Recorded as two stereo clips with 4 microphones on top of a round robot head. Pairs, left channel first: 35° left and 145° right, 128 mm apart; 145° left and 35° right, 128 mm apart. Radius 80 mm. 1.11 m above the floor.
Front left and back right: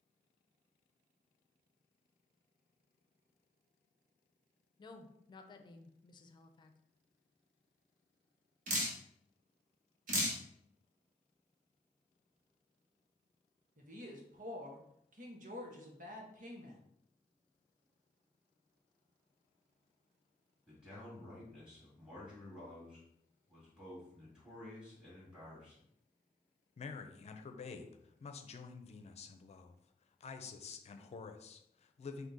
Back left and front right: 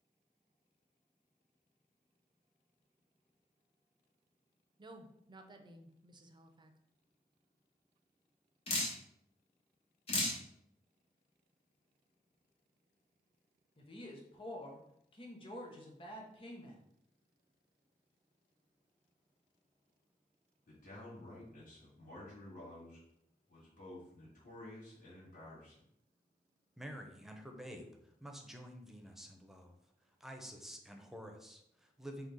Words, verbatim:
No, not that name, Missus Halifax. If he is poor, King George is a bad payman. The downrightness of Marjorie Rouse was both notorious and embarrassing. Mary and her babe must join Venus and Love, Isis and Horus, living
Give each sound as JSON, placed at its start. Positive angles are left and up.
{"t": 4.8, "sound": "a woman speaking", "azimuth_deg": 0, "distance_m": 0.6}
{"t": 8.7, "sound": "dripping", "azimuth_deg": -170, "distance_m": 0.9}
{"t": 13.8, "sound": "a woman speaking", "azimuth_deg": -165, "distance_m": 1.0}
{"t": 20.7, "sound": "a man speaking", "azimuth_deg": 135, "distance_m": 2.5}
{"t": 26.8, "sound": "a man speaking", "azimuth_deg": 50, "distance_m": 0.6}